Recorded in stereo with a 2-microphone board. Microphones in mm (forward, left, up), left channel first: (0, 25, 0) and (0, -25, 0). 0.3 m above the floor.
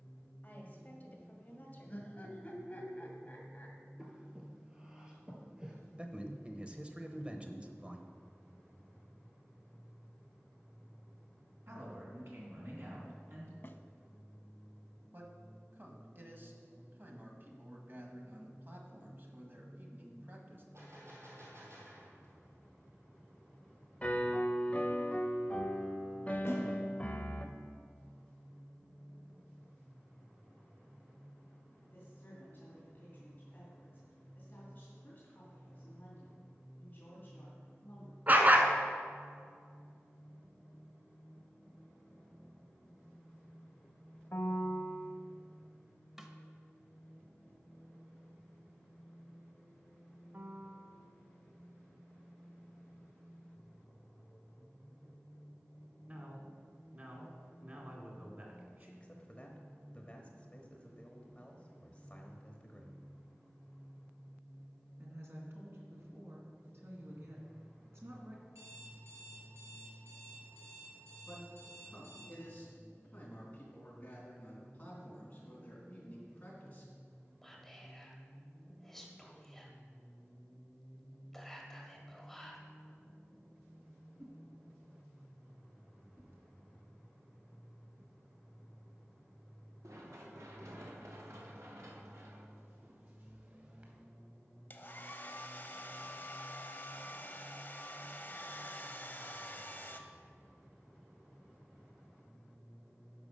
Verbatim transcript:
I expected it from your letter. Beckman, in his History of Inventions, volume. Halliburton came running out, and... What? Come, it is time our people were gathering on the platforms for their evening practice. This servant of occasional Edwards established the first hospitals in London, in George Yard, London. Now, now, now I would go back. Except for that, the vast spaces of the old palace were silent as the grave. And as I've told you before, I'll tell you again, it's not right. But come, it is time our people were gathering on the platforms for their evening practice. Manera es tuya. Trata de probar.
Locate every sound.
0.4 s a woman speaking: 35° left (ahead or behind), 1.9 m
1.9 s laughter: 30° left (ahead or behind), 2 m
4.0 s breathing: 10° right (ahead or behind), 1.9 m
6.0 s a man speaking: 25° right (ahead or behind), 0.9 m
11.7 s a man speaking: 60° right (ahead or behind), 3 m
13.6 s a snare drum: 45° left (ahead or behind), 0.5 m
15.1 s a man speaking: 45° right (ahead or behind), 1.5 m
20.7 s a gunshot: 65° right (ahead or behind), 2.5 m
24.0 s a piano: 25° left (ahead or behind), 0.7 m
26.4 s a snare drum: 55° left (ahead or behind), 2.5 m
31.9 s a woman speaking: 40° left (ahead or behind), 2 m
38.3 s a dog barking: 35° right (ahead or behind), 1.0 m
44.3 s a piano: 60° left (ahead or behind), 0.7 m
46.2 s a snare drum: 10° right (ahead or behind), 0.8 m
50.3 s a piano: 50° right (ahead or behind), 0.7 m
56.1 s a man speaking: 40° right (ahead or behind), 2 m
59.0 s a man speaking: 25° left (ahead or behind), 1.0 m
65.0 s a woman speaking: 60° right (ahead or behind), 2.5 m
68.5 s an alarm clock: 75° right (ahead or behind), 3 m
71.3 s a man speaking: 30° left (ahead or behind), 3 m
77.4 s whispering: 5° left (ahead or behind), 1.6 m
84.2 s a whoosh: 55° right (ahead or behind), 1.8 m
89.8 s running footsteps: 85° right, 2.5 m; by 94.1 s 30° right (ahead or behind), 2.5 m
94.7 s a hair dryer: 40° left (ahead or behind), 0.7 m